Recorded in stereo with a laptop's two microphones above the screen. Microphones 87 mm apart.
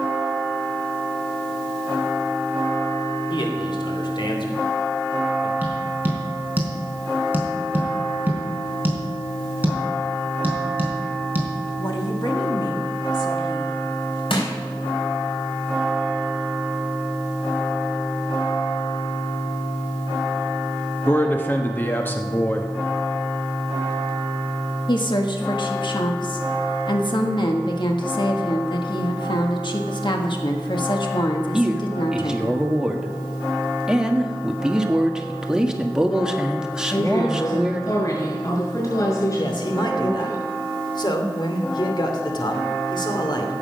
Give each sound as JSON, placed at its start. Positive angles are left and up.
{"t": 3.3, "sound": "a man speaking", "side_deg": 65, "distance_m": 2.5}
{"t": 5.6, "sound": "tapping", "side_deg": -25, "distance_m": 4.0}
{"t": 11.8, "sound": "a woman speaking", "side_deg": 60, "distance_m": 1.9}
{"t": 14.3, "sound": "crushing", "side_deg": 90, "distance_m": 4.0}
{"t": 21.1, "sound": "a man speaking", "side_deg": 20, "distance_m": 1.2}
{"t": 24.9, "sound": "a woman speaking", "side_deg": 65, "distance_m": 1.6}
{"t": 31.5, "sound": "a man speaking", "side_deg": -10, "distance_m": 1.6}
{"t": 36.9, "sound": "a woman speaking", "side_deg": 45, "distance_m": 6.0}
{"t": 39.4, "sound": "a man speaking", "side_deg": 60, "distance_m": 2.5}